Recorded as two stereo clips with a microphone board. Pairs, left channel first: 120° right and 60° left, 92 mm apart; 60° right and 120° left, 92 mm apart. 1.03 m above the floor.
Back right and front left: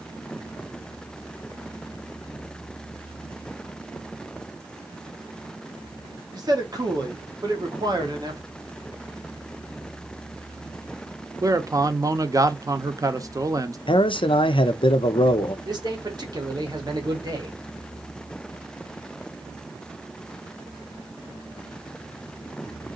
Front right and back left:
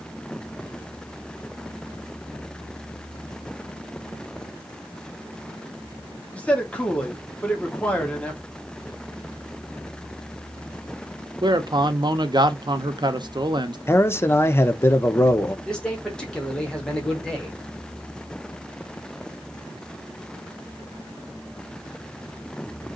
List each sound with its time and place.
6.3 s a man speaking: 15° left, 1.3 m
11.4 s a man speaking: 100° left, 0.6 m
13.9 s a man speaking: 120° right, 0.6 m
15.7 s a man speaking: 20° left, 1.6 m